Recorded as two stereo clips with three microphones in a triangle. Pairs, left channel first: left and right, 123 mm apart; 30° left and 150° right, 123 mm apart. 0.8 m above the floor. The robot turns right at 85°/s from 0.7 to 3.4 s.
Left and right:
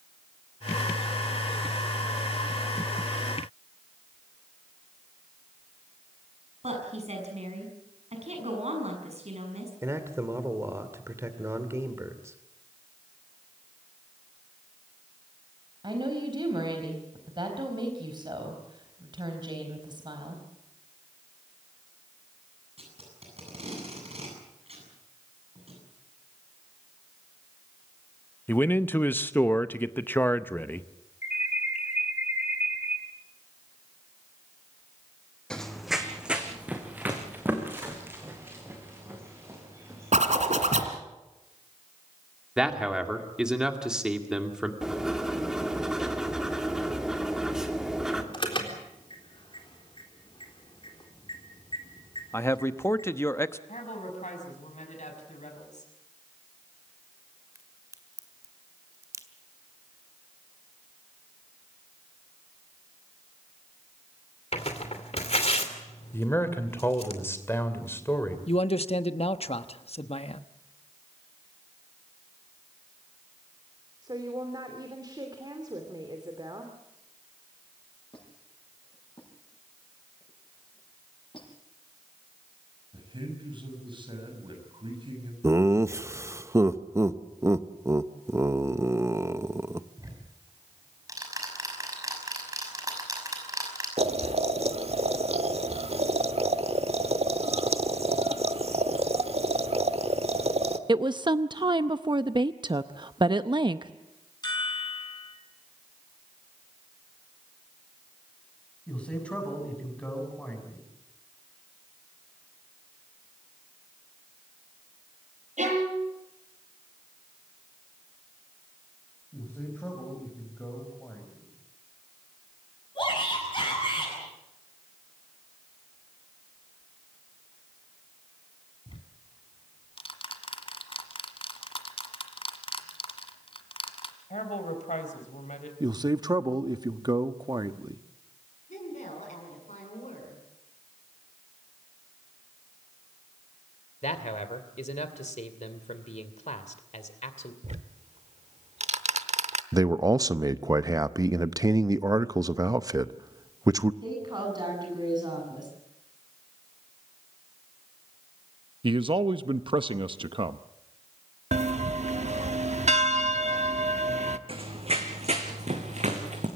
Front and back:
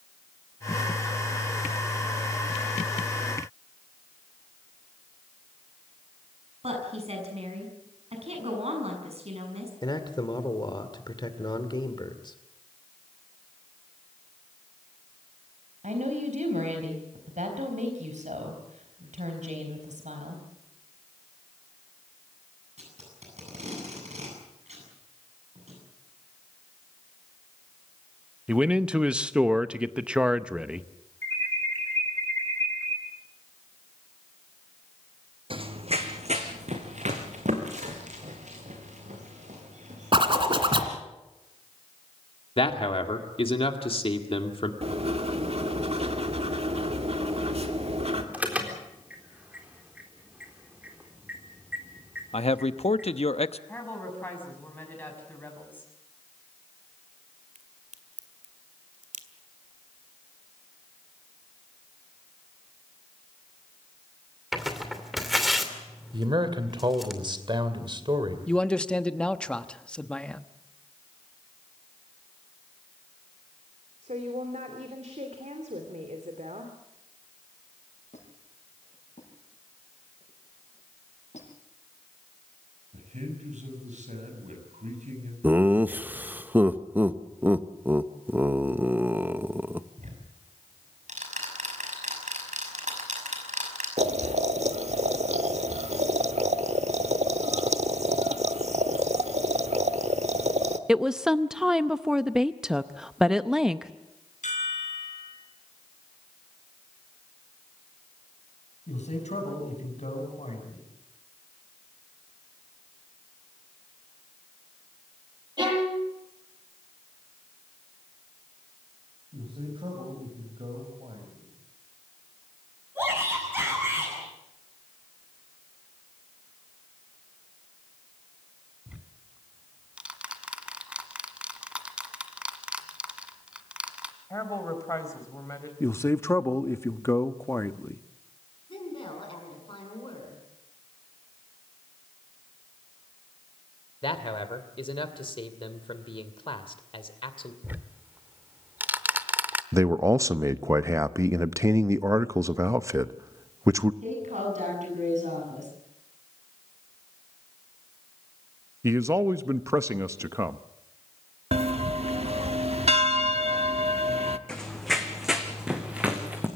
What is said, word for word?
But, he said to Mary, I can't go on like this, you know, miss. Enact the model law to protect non-game birds. I know you do, Mirandy, but that don't make you so, returned Jane with a smile. He went into his store to get the charge ready. That, however, is enough to save them from... I have reported your ex... Terrible reprisals were meted out to the rebels. The American told an astounding story. You understand it now, Trot, said my aunt. So you will not even shake hands with me, Isabel? The hinges of the sand went creaking and... It was some time before the bait took, but at length... You'll save trouble if you go quietly. You'll save trouble if you go quietly. Terrible reprisals were meted. You'll save trouble if you go quietly. Then Belle added a final word. That, however, is enough to save them from being classed as absolute. They were also made quite happy in obtaining the articles of outfit, which would... Kate called Doctor Gray's office. He has always been pressing us to come.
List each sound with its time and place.
6.6 s a woman speaking: 120° right, 6.5 m
9.8 s a man speaking: 25° right, 2 m
15.8 s a woman speaking: 140° right, 4 m
22.8 s tape being pulled: 125° right, 8.5 m
28.5 s a man speaking: 140° left, 0.7 m
31.2 s an alarm: 100° left, 8 m
35.5 s running footsteps: 175° left, 1.7 m; by 40.4 s 160° right, 9 m
40.1 s a zipper: 105° right, 2 m
42.6 s a man speaking: 5° right, 2 m
44.8 s writing: 175° right, 2 m
48.3 s an alarm: 135° left, 4 m
52.3 s a man speaking: 25° left, 0.8 m
53.7 s a woman speaking: 105° left, 6 m
57.5 s a crack: 155° right, 1.9 m
64.5 s tearing paper: 120° left, 2.5 m
66.1 s a man speaking: 160° left, 2.5 m
68.5 s a man speaking: 110° left, 1.0 m
74.0 s a woman speaking: 145° right, 2.5 m
78.1 s a squeak: 45° left, 7.5 m
82.9 s a man speaking: 140° right, 6 m
85.4 s laughter: 100° right, 0.8 m
90.0 s ticking: 150° right, 5.5 m
94.0 s boiling: 125° right, 1.0 m
100.9 s a woman speaking: 65° right, 0.6 m
104.4 s a chime: 35° left, 6.5 m
108.9 s a man speaking: 10° left, 7 m
115.6 s a violin: 95° right, 9.5 m
119.3 s a man speaking: 170° left, 5.5 m
123.0 s a shout: 135° left, 8.5 m
128.9 s ticking: 130° left, 1.5 m
134.3 s a woman speaking: 95° left, 3.5 m
135.8 s a man speaking: 35° right, 0.9 m
138.7 s a woman speaking: 75° left, 7.5 m
144.0 s a man speaking: 75° left, 2.5 m
147.6 s ticking: 75° right, 0.8 m
149.7 s a man speaking: 110° right, 0.6 m
154.0 s a woman speaking: 145° right, 8.5 m
158.8 s a man speaking: 95° right, 0.6 m
161.5 s a bell: 115° right, 0.8 m
164.5 s running footsteps: 50° right, 2.5 m; by 166.5 s 75° right, 3.5 m